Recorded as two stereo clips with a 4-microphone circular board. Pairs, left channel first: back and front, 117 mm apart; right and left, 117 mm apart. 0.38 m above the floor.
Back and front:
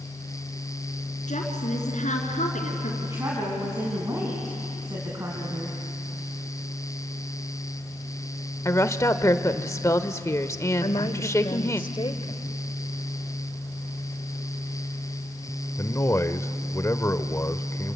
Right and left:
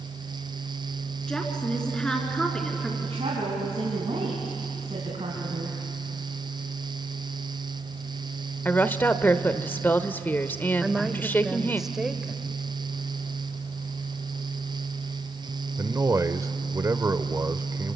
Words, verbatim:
"Jackson isn't half competent to put the treble within the weight," said the carpenter. I rushed out barefoot and dispelled his fears, and, after shaking hands... The noise, whatever it was, came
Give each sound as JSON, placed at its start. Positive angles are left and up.
{"t": 1.3, "sound": "a woman speaking", "azimuth_deg": -175, "distance_m": 4.5}
{"t": 3.0, "sound": "a woman speaking", "azimuth_deg": 60, "distance_m": 4.0}
{"t": 8.7, "sound": "a woman speaking", "azimuth_deg": -145, "distance_m": 0.8}
{"t": 10.8, "sound": "a woman speaking", "azimuth_deg": 175, "distance_m": 1.1}
{"t": 15.8, "sound": "a man speaking", "azimuth_deg": 130, "distance_m": 0.9}